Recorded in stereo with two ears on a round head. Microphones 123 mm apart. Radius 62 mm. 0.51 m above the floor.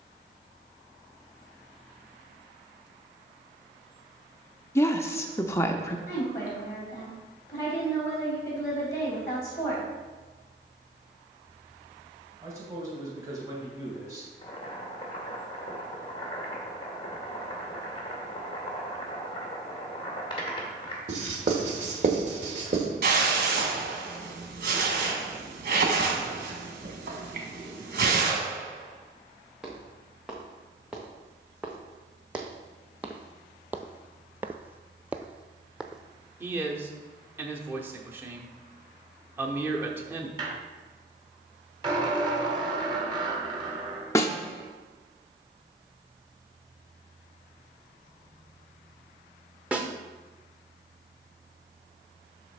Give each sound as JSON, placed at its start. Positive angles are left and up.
{"t": 4.8, "sound": "a woman speaking", "side_deg": 20, "distance_m": 0.7}
{"t": 6.1, "sound": "a woman speaking", "side_deg": 25, "distance_m": 3.5}
{"t": 12.4, "sound": "a man speaking", "side_deg": -25, "distance_m": 2.5}
{"t": 14.4, "sound": "boiling", "side_deg": 35, "distance_m": 1.8}
{"t": 21.1, "sound": "writing", "side_deg": -55, "distance_m": 1.8}
{"t": 23.0, "sound": "a whoosh", "side_deg": -85, "distance_m": 1.9}
{"t": 29.6, "sound": "footsteps", "side_deg": -5, "distance_m": 2.5}
{"t": 36.4, "sound": "a man speaking", "side_deg": -15, "distance_m": 1.2}
{"t": 40.4, "sound": "a squeak", "side_deg": -35, "distance_m": 1.7}
{"t": 44.1, "sound": "a snare drum", "side_deg": 20, "distance_m": 0.7}
{"t": 49.7, "sound": "a snare drum", "side_deg": -10, "distance_m": 0.9}